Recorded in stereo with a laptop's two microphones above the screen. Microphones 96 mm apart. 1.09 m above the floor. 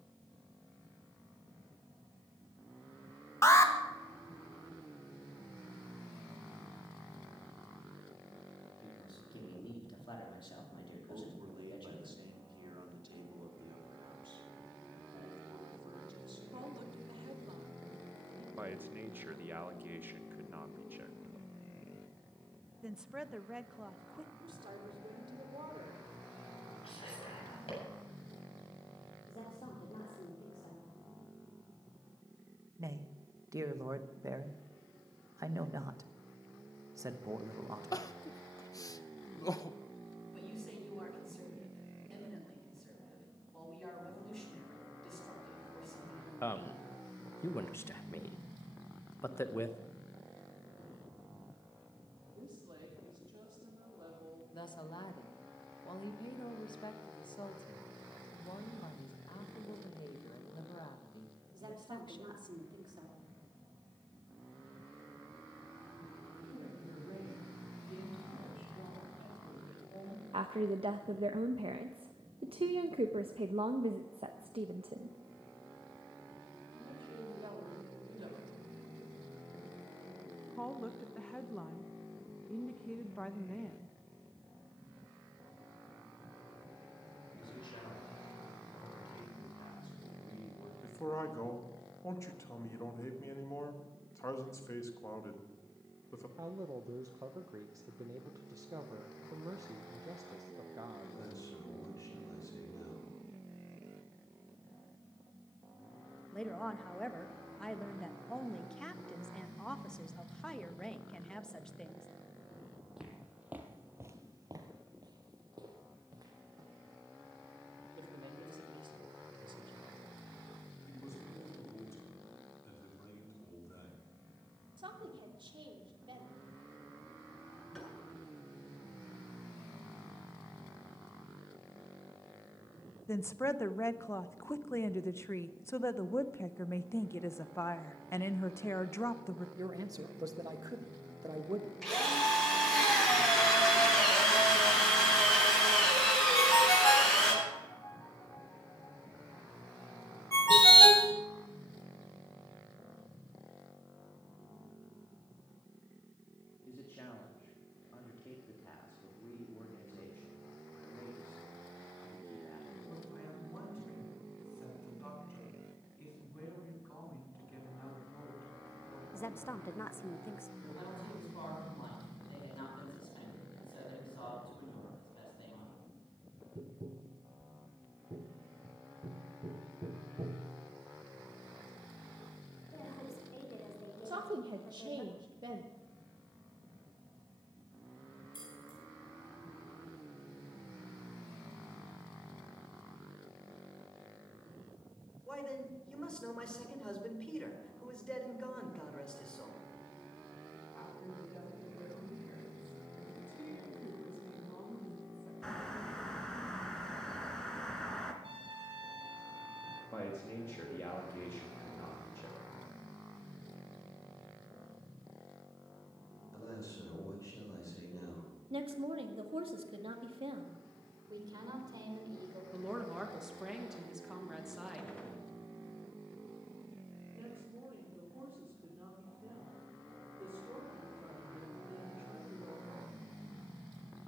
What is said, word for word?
Please give me leave to flatter myself, my dear cousin. Both were laid by the same here on the table of the upper house. Paul looked at the headline. By its nature, the allegation could not be checked up. Then spread the red cloth quickly. Stivers went into the water. That song did not seem exciting. Nay, dear Lord Baron, I know not, said poor little Otto. Oh. But you say you are conservative, eminently conservative, while we are revolutionary, destructive forces. Um, you understand me, but that with... This lake is just in the level... Thus Aladdin, while he paid no respect to the Sultan, won by his affable behavior and liberality. Zebstok did not seem to think so. After the death of their own parents, the two young Coopers paid long visits at Steventon. Paul looked at the headline, indicated by the man. Before I go, won't you tell me you don't hate me anymore? Tarzan's face clouded. With a How little those clever Greeks have been able to discover the mercy and justice of God. That's what shall I say now? Later on, however, I learned that only captains and officers of higher rank can have such things. Something had changed. Then spread the red cloth quickly under the tree, so that the woodpecker may think it is a fire, and in her terror drop the... Your answer was that I couldn't, that I wouldn't. Is a challenge. Undertake the task of reorganization. Zebstomp did not seem to think so. The penalty was far from light. They had not been suspended. Instead, they resolved to ignore as best they might. Something had changed, Ben. Why then, you must know my second husband, Peter, who is dead and gone, God rest his soul. After the death of their own parents, the two Coopers made long visits. By its nature, the allegation could not be checked. Alas, sir, what shall I say now? Next morning, the horses could not be found. We cannot tame an eagle. The Lord of Arkle sprang to his comrade's side.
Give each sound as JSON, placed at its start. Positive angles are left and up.
{"t": 3.4, "sound": "an alarm", "side_deg": 30, "distance_m": 1.6}
{"t": 8.8, "sound": "a man speaking", "side_deg": 60, "distance_m": 3.0}
{"t": 11.1, "sound": "a man speaking", "side_deg": -60, "distance_m": 2.5}
{"t": 16.5, "sound": "a woman speaking", "side_deg": -65, "distance_m": 1.6}
{"t": 18.6, "sound": "a man speaking", "side_deg": -20, "distance_m": 1.1}
{"t": 22.8, "sound": "a woman speaking", "side_deg": -10, "distance_m": 0.7}
{"t": 24.4, "sound": "a woman speaking", "side_deg": -60, "distance_m": 3.0}
{"t": 26.8, "sound": "whispering", "side_deg": 85, "distance_m": 7.5}
{"t": 29.3, "sound": "a woman speaking", "side_deg": 80, "distance_m": 2.5}
{"t": 32.8, "sound": "a man speaking", "side_deg": -35, "distance_m": 1.0}
{"t": 37.9, "sound": "crying", "side_deg": 40, "distance_m": 0.6}
{"t": 40.3, "sound": "a man speaking", "side_deg": 5, "distance_m": 9.5}
{"t": 46.4, "sound": "a man speaking", "side_deg": 30, "distance_m": 0.6}
{"t": 52.3, "sound": "a woman speaking", "side_deg": -45, "distance_m": 2.0}
{"t": 54.5, "sound": "a woman speaking", "side_deg": 55, "distance_m": 1.4}
{"t": 61.5, "sound": "a woman speaking", "side_deg": -50, "distance_m": 3.0}
{"t": 66.4, "sound": "a woman speaking", "side_deg": 85, "distance_m": 9.0}
{"t": 70.3, "sound": "a woman speaking", "side_deg": -80, "distance_m": 0.7}
{"t": 76.7, "sound": "a woman speaking", "side_deg": -55, "distance_m": 5.0}
{"t": 80.6, "sound": "a woman speaking", "side_deg": 10, "distance_m": 0.8}
{"t": 87.3, "sound": "a man speaking", "side_deg": 60, "distance_m": 5.0}
{"t": 90.8, "sound": "a man speaking", "side_deg": 35, "distance_m": 1.3}
{"t": 96.4, "sound": "a man speaking", "side_deg": -35, "distance_m": 0.8}
{"t": 101.0, "sound": "a man speaking", "side_deg": 40, "distance_m": 3.0}
{"t": 106.3, "sound": "a woman speaking", "side_deg": 5, "distance_m": 1.2}
{"t": 113.0, "sound": "footsteps", "side_deg": -10, "distance_m": 2.0}
{"t": 118.0, "sound": "a man speaking", "side_deg": -55, "distance_m": 1.8}
{"t": 120.8, "sound": "a man speaking", "side_deg": 30, "distance_m": 3.5}
{"t": 124.8, "sound": "a woman speaking", "side_deg": -60, "distance_m": 3.0}
{"t": 127.8, "sound": "tapping", "side_deg": 5, "distance_m": 9.0}
{"t": 133.1, "sound": "a woman speaking", "side_deg": 30, "distance_m": 0.5}
{"t": 139.6, "sound": "a man speaking", "side_deg": -40, "distance_m": 0.9}
{"t": 141.8, "sound": "a drill", "side_deg": 5, "distance_m": 9.0}
{"t": 146.3, "sound": "a ringtone", "side_deg": 30, "distance_m": 1.6}
{"t": 150.5, "sound": "a car horn", "side_deg": -65, "distance_m": 2.5}
{"t": 156.6, "sound": "a man speaking", "side_deg": 25, "distance_m": 2.0}
{"t": 162.8, "sound": "a man speaking", "side_deg": 25, "distance_m": 6.5}
{"t": 169.1, "sound": "a woman speaking", "side_deg": 25, "distance_m": 0.6}
{"t": 170.6, "sound": "a woman speaking", "side_deg": 65, "distance_m": 8.0}
{"t": 176.6, "sound": "tapping", "side_deg": -40, "distance_m": 0.5}
{"t": 182.7, "sound": "a woman speaking", "side_deg": 30, "distance_m": 3.0}
{"t": 184.1, "sound": "a woman speaking", "side_deg": -50, "distance_m": 1.2}
{"t": 188.3, "sound": "keys jangling", "side_deg": 55, "distance_m": 4.5}
{"t": 195.3, "sound": "a man speaking", "side_deg": 10, "distance_m": 3.5}
{"t": 200.7, "sound": "a woman speaking", "side_deg": 20, "distance_m": 8.5}
{"t": 205.4, "sound": "a bird", "side_deg": 5, "distance_m": 2.5}
{"t": 208.2, "sound": "a trumpet", "side_deg": -80, "distance_m": 4.0}
{"t": 209.9, "sound": "a man speaking", "side_deg": 30, "distance_m": 1.4}
{"t": 216.3, "sound": "a man speaking", "side_deg": 40, "distance_m": 4.5}
{"t": 218.5, "sound": "a woman speaking", "side_deg": -80, "distance_m": 1.9}
{"t": 221.1, "sound": "a woman speaking", "side_deg": -45, "distance_m": 3.5}
{"t": 222.5, "sound": "a woman speaking", "side_deg": -5, "distance_m": 1.4}
{"t": 224.8, "sound": "a gunshot", "side_deg": 15, "distance_m": 1.6}
{"t": 227.1, "sound": "a woman speaking", "side_deg": -25, "distance_m": 3.5}